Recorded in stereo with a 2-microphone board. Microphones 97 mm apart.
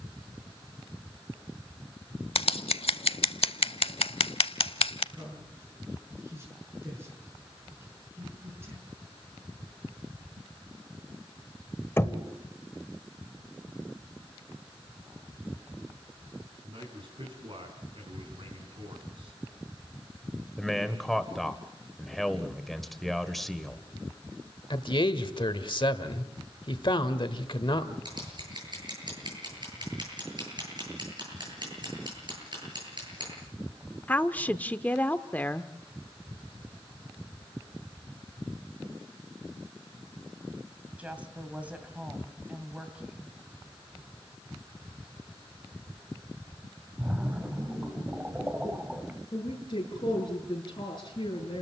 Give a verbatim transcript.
The man caught Doc and held him against the outer seal. At the age of thirty-seven, he found that he could not... How should she get out there? Jasper was at home and working. The weekday clothes had been tossed here and there.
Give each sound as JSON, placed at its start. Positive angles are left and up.
{"t": 2.4, "sound": "scissors", "side_deg": 70, "distance_m": 0.6}
{"t": 5.1, "sound": "a man speaking", "side_deg": -25, "distance_m": 7.0}
{"t": 12.0, "sound": "knocking", "side_deg": 25, "distance_m": 1.4}
{"t": 16.6, "sound": "a man speaking", "side_deg": -55, "distance_m": 5.0}
{"t": 20.6, "sound": "a man speaking", "side_deg": 0, "distance_m": 1.6}
{"t": 24.7, "sound": "a man speaking", "side_deg": 55, "distance_m": 1.4}
{"t": 28.1, "sound": "scissors", "side_deg": -45, "distance_m": 9.5}
{"t": 34.1, "sound": "a woman speaking", "side_deg": 15, "distance_m": 0.8}
{"t": 41.0, "sound": "a woman speaking", "side_deg": -15, "distance_m": 2.5}
{"t": 47.0, "sound": "a splash", "side_deg": -15, "distance_m": 1.8}
{"t": 49.3, "sound": "a woman speaking", "side_deg": 45, "distance_m": 6.0}